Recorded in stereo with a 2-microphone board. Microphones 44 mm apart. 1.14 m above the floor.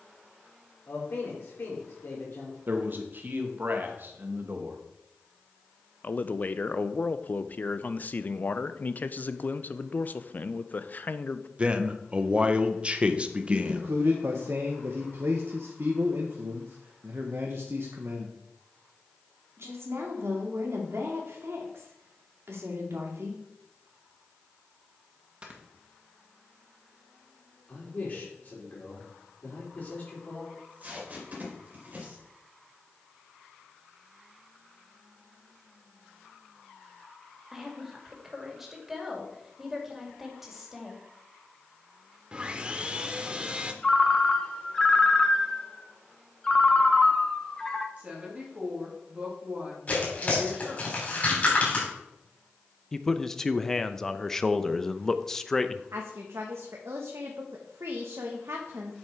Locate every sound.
0.9 s a man speaking: 60° left (ahead or behind), 3.5 m
2.7 s a man speaking: 50° right (ahead or behind), 1.4 m
6.0 s a man speaking: 40° left (ahead or behind), 0.5 m
11.6 s a man speaking: 25° right (ahead or behind), 0.7 m
13.5 s a man speaking: 65° right (ahead or behind), 0.9 m
19.6 s a woman speaking: 70° right (ahead or behind), 2 m
25.4 s snoring: 25° right (ahead or behind), 1.6 m
27.7 s a man speaking: 40° left (ahead or behind), 4.5 m
30.5 s tape being pulled: 35° right (ahead or behind), 2.5 m
37.5 s a woman speaking: 10° right (ahead or behind), 2 m
42.3 s sawing: 25° right (ahead or behind), 0.8 m
43.8 s a ringtone: 15° left (ahead or behind), 0.9 m
48.0 s a woman speaking: 25° right (ahead or behind), 2.5 m
49.9 s tearing paper: 35° left (ahead or behind), 4 m
52.9 s a man speaking: 10° left (ahead or behind), 0.5 m
55.9 s a woman speaking: 80° right, 1.0 m